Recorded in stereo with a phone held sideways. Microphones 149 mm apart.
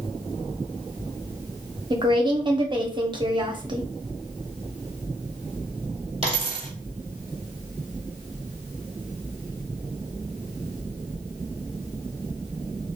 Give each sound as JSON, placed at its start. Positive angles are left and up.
{"t": 1.9, "sound": "a woman speaking", "side_deg": -30, "distance_m": 0.8}
{"t": 6.2, "sound": "a dropped coin", "side_deg": -40, "distance_m": 1.8}